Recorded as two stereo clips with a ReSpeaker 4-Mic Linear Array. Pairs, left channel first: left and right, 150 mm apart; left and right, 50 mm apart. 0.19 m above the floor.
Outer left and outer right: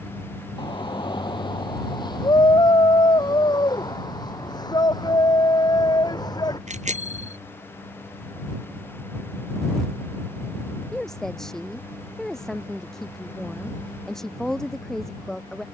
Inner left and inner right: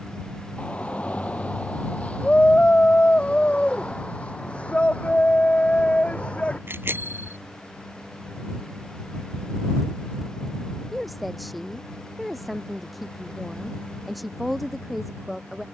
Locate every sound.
0.6 s a shout: 30° left (ahead or behind); by 6.6 s 25° left (ahead or behind)
6.7 s a bicycle bell: 50° right (ahead or behind)
10.9 s a woman speaking: 5° left (ahead or behind)